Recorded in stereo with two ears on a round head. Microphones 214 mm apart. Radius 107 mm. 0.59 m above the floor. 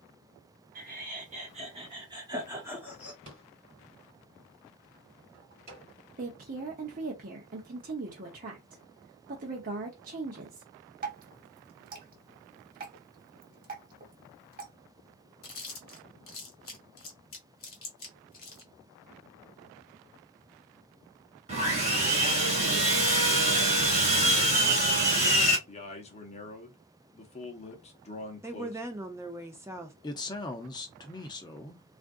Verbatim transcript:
They appear and reappear and continue to attract, but the regard changes. The eyes were narrowed, the full lips drawn close. They were then on their way south. It sounds to me so.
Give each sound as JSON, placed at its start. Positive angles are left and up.
{"t": 0.8, "sound": "laughter", "side_deg": -40, "distance_m": 1.4}
{"t": 3.2, "sound": "a rattle", "side_deg": -35, "distance_m": 2.5}
{"t": 6.2, "sound": "a woman speaking", "side_deg": -35, "distance_m": 0.8}
{"t": 11.0, "sound": "dripping", "side_deg": -35, "distance_m": 1.1}
{"t": 15.4, "sound": "chewing", "side_deg": 40, "distance_m": 1.5}
{"t": 21.5, "sound": "sawing", "side_deg": -30, "distance_m": 2.0}
{"t": 25.7, "sound": "a man speaking", "side_deg": 25, "distance_m": 0.8}
{"t": 28.4, "sound": "a woman speaking", "side_deg": -10, "distance_m": 0.6}
{"t": 30.0, "sound": "a man speaking", "side_deg": 20, "distance_m": 0.7}